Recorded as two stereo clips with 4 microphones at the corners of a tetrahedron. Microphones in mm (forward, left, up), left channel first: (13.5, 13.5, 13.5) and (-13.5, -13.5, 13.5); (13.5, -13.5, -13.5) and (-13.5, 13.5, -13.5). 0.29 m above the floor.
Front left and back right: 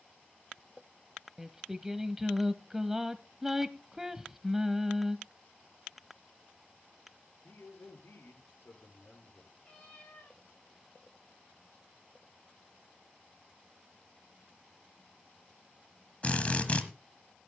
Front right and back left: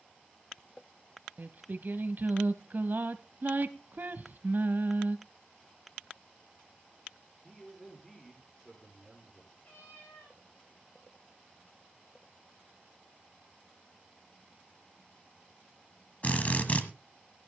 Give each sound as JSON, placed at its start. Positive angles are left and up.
{"t": 1.4, "sound": "singing", "azimuth_deg": 145, "distance_m": 0.8}
{"t": 7.4, "sound": "a man speaking", "azimuth_deg": 35, "distance_m": 6.0}
{"t": 9.6, "sound": "a cat meowing", "azimuth_deg": -20, "distance_m": 9.5}
{"t": 16.2, "sound": "a drill", "azimuth_deg": -5, "distance_m": 1.4}